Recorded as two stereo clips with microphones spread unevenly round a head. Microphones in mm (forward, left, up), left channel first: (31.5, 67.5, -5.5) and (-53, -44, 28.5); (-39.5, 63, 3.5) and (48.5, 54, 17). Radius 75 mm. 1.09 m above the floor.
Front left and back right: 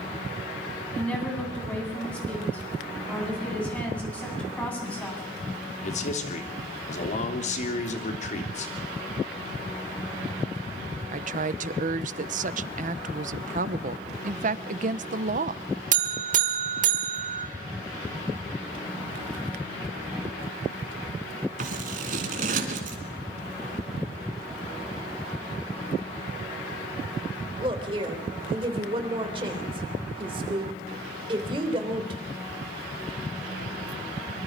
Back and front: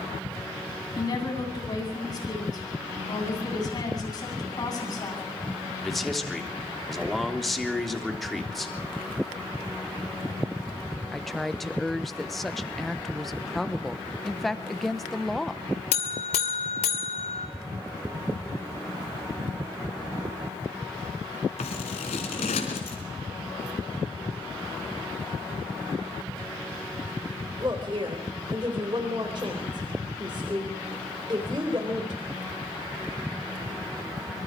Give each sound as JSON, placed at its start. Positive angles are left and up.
{"t": 0.9, "sound": "a woman speaking", "azimuth_deg": 135, "distance_m": 9.0}
{"t": 5.8, "sound": "a man speaking", "azimuth_deg": 85, "distance_m": 3.5}
{"t": 11.1, "sound": "a woman speaking", "azimuth_deg": -110, "distance_m": 0.9}
{"t": 15.9, "sound": "a buzzer", "azimuth_deg": -155, "distance_m": 1.7}
{"t": 21.6, "sound": "scissors", "azimuth_deg": -150, "distance_m": 3.5}
{"t": 27.6, "sound": "a woman speaking", "azimuth_deg": -70, "distance_m": 3.5}